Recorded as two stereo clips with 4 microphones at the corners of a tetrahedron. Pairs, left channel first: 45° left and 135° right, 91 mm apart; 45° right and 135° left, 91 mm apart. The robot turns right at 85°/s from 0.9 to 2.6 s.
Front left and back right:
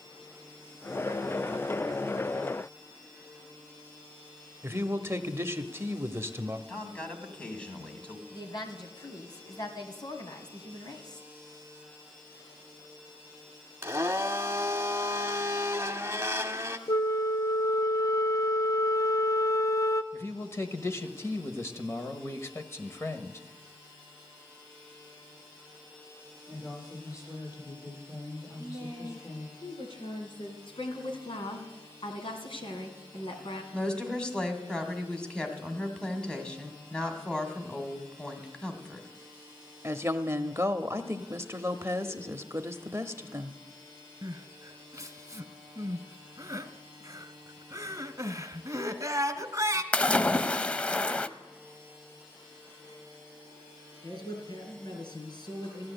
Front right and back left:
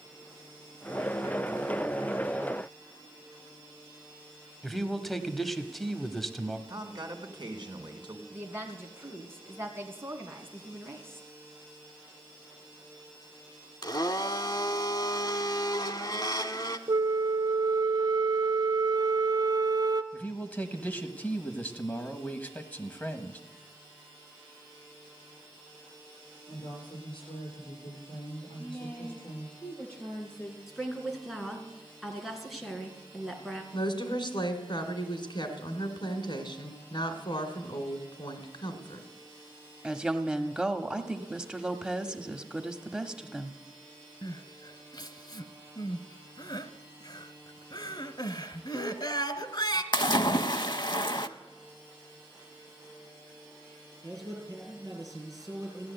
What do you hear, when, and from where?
4.6 s a man speaking: 135° right, 1.0 m
6.7 s a man speaking: 120° left, 2.5 m
8.3 s a woman speaking: 75° left, 1.9 m
13.8 s a blender: 75° right, 0.8 m
16.9 s a flute: 95° left, 0.5 m
20.1 s a man speaking: 15° left, 1.4 m
26.5 s a woman speaking: 10° right, 9 m
28.6 s a woman speaking: 30° left, 4.5 m
30.7 s a woman speaking: 45° left, 3 m
33.7 s a woman speaking: 35° right, 2 m
39.8 s a woman speaking: 155° right, 1.0 m
44.2 s crying: 80° right, 1.0 m
49.9 s a splash: 30° right, 0.5 m
54.0 s a man speaking: 80° left, 5.5 m